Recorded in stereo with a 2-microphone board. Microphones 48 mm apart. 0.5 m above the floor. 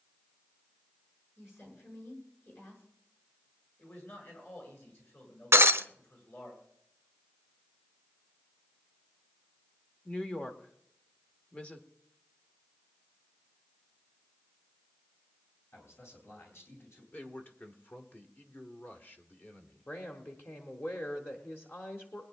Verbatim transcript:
You sent for me? He asked. It was not at all easy to fill the notebook, which was large. New York. Visit. I was thus obliged either to... They were to confront the eager rush of the enemy. Graham became aware that his eyes were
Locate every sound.
1.4 s a woman speaking: 60° left (ahead or behind), 8 m
3.8 s a man speaking: 60° left (ahead or behind), 7.5 m
5.5 s breaking glass: 65° right (ahead or behind), 1.0 m
10.1 s a woman speaking: 25° left (ahead or behind), 1.4 m
15.7 s a man speaking: 65° left (ahead or behind), 3.5 m
17.1 s a man speaking: 45° left (ahead or behind), 1.7 m
19.9 s a woman speaking: 50° left (ahead or behind), 1.5 m